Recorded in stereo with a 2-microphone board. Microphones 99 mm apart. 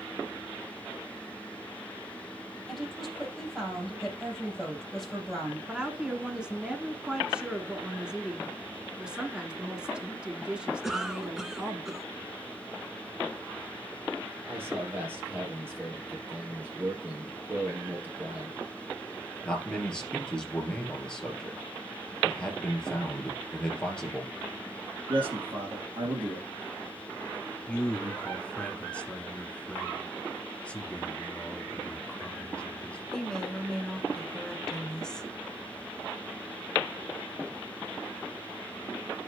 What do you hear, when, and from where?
2.7 s a woman speaking: centre (ahead or behind), 4 m
5.7 s a woman speaking: 10° right (ahead or behind), 1.1 m
10.8 s a cough: 5° right (ahead or behind), 1.6 m
14.5 s a man speaking: 20° right (ahead or behind), 3.5 m
19.4 s a man speaking: 10° left (ahead or behind), 3 m
25.1 s a man speaking: 45° right (ahead or behind), 3 m
27.7 s a man speaking: 10° left (ahead or behind), 1.3 m
33.1 s a woman speaking: 5° left (ahead or behind), 1.3 m